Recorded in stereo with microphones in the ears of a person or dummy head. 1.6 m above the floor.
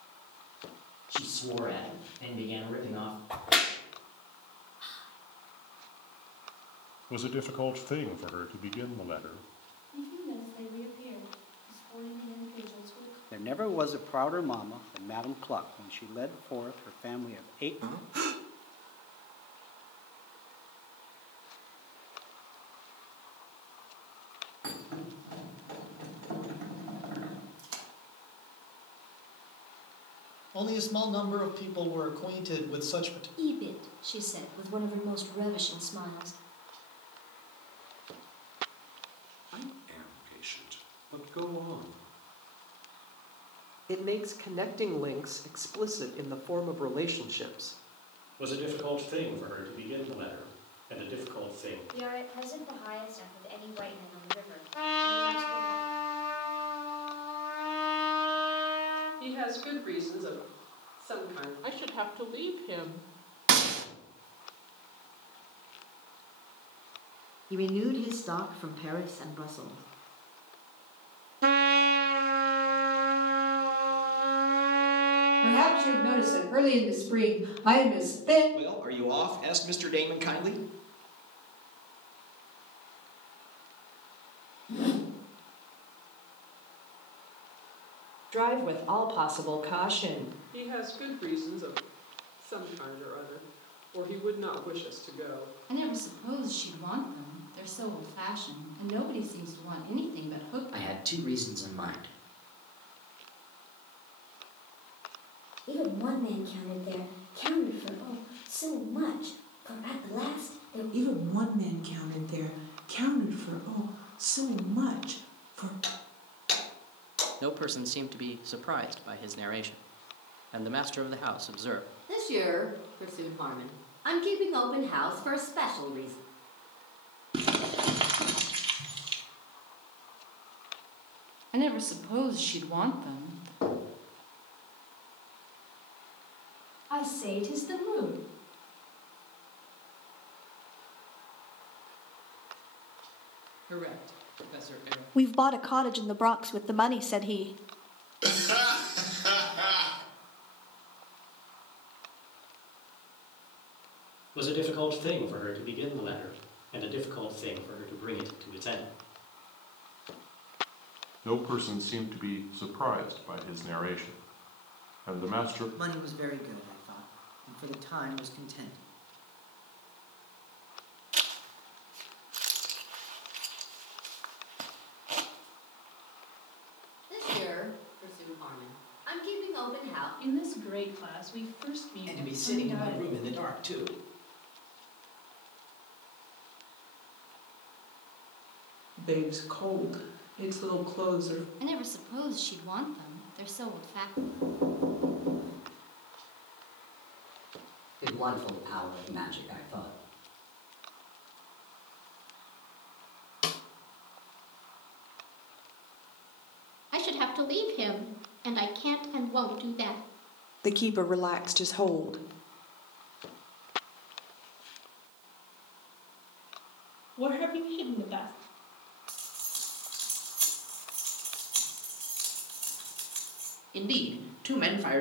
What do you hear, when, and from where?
1.1 s a man speaking: 15° left (ahead or behind), 5 m
3.3 s a crack: centre (ahead or behind), 1.6 m
4.8 s whispering: 5° left (ahead or behind), 4.5 m
7.1 s a man speaking: 40° left (ahead or behind), 0.5 m
9.9 s a woman speaking: 15° left (ahead or behind), 6 m
13.3 s a man speaking: 10° left (ahead or behind), 0.5 m
17.8 s breathing: 55° right (ahead or behind), 0.7 m
24.6 s a thud: 55° right (ahead or behind), 4 m
27.6 s a splash: 75° right (ahead or behind), 1.7 m
30.5 s a man speaking: 25° left (ahead or behind), 2 m
33.4 s a woman speaking: 30° right (ahead or behind), 1.8 m
39.5 s a man speaking: 60° right (ahead or behind), 1.5 m
43.9 s a man speaking: 15° right (ahead or behind), 0.7 m
48.4 s a man speaking: 45° right (ahead or behind), 3 m
51.9 s a woman speaking: 5° left (ahead or behind), 5.5 m
54.7 s a trumpet: 10° left (ahead or behind), 5.5 m
59.2 s a woman speaking: 35° right (ahead or behind), 3 m
61.6 s a woman speaking: 20° right (ahead or behind), 1.0 m
63.5 s a gunshot: 55° right (ahead or behind), 0.8 m
67.5 s a man speaking: 10° right (ahead or behind), 1.6 m
71.4 s a trumpet: 45° right (ahead or behind), 0.9 m
75.4 s a woman speaking: 30° right (ahead or behind), 2.5 m
78.5 s a man speaking: 60° right (ahead or behind), 1.6 m
84.7 s a whoosh: 35° left (ahead or behind), 1.7 m
88.3 s a woman speaking: 30° right (ahead or behind), 1.4 m
90.5 s a woman speaking: 35° right (ahead or behind), 1.6 m
95.7 s a woman speaking: 85° right, 3 m
100.7 s a man speaking: 25° right (ahead or behind), 2.5 m
105.7 s a woman speaking: 15° left (ahead or behind), 2.5 m
110.9 s a woman speaking: 85° right, 1.6 m
115.8 s breaking glass: centre (ahead or behind), 6 m
117.4 s a man speaking: 75° right (ahead or behind), 0.8 m
122.1 s a woman speaking: 45° right (ahead or behind), 1.2 m
127.3 s crumpling: 25° right (ahead or behind), 0.6 m
131.5 s a woman speaking: 40° right (ahead or behind), 0.6 m
133.6 s knocking: 30° left (ahead or behind), 2.5 m
136.9 s a woman speaking: 10° right (ahead or behind), 5.5 m
143.7 s a man speaking: 60° right (ahead or behind), 1.4 m
145.2 s a woman speaking: centre (ahead or behind), 0.5 m
148.2 s laughter: 30° right (ahead or behind), 2.5 m
154.3 s a man speaking: 25° left (ahead or behind), 3.5 m
161.2 s a man speaking: 10° right (ahead or behind), 1.3 m
165.8 s a man speaking: 65° right (ahead or behind), 1.2 m
171.1 s a zipper: 40° right (ahead or behind), 0.5 m
177.1 s a woman speaking: 15° right (ahead or behind), 4.5 m
180.2 s a woman speaking: 5° left (ahead or behind), 4 m
182.1 s a man speaking: 10° right (ahead or behind), 5 m
189.0 s a woman speaking: 85° right, 2.5 m
191.6 s a woman speaking: 60° right (ahead or behind), 1.3 m
194.2 s knocking: 70° right (ahead or behind), 1.0 m
198.0 s a man speaking: 20° right (ahead or behind), 4 m
203.4 s a snare drum: 45° left (ahead or behind), 0.8 m
206.9 s a woman speaking: 65° right (ahead or behind), 1.6 m
210.6 s a woman speaking: 20° left (ahead or behind), 0.8 m
217.2 s a woman speaking: 30° left (ahead or behind), 4 m
219.1 s keys jangling: 30° right (ahead or behind), 2.0 m
223.7 s a man speaking: 50° right (ahead or behind), 2 m